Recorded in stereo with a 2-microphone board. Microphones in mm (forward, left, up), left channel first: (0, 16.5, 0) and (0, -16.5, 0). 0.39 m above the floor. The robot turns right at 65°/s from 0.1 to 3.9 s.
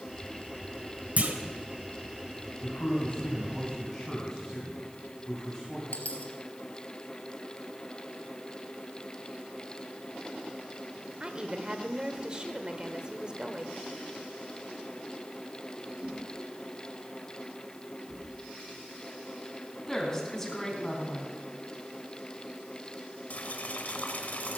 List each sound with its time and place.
1.2 s a clunk: 50° right (ahead or behind), 1.6 m; by 1.4 s 55° right (ahead or behind), 1.6 m
2.6 s a man speaking: 95° left, 4 m; by 5.8 s straight behind, 4 m
5.9 s a dropped coin: 55° left (ahead or behind), 2 m
11.2 s a woman speaking: 30° right (ahead or behind), 1.3 m
16.0 s a whoosh: 35° right (ahead or behind), 7.5 m
19.9 s a woman speaking: 15° left (ahead or behind), 4 m
23.3 s boiling: 55° left (ahead or behind), 1.3 m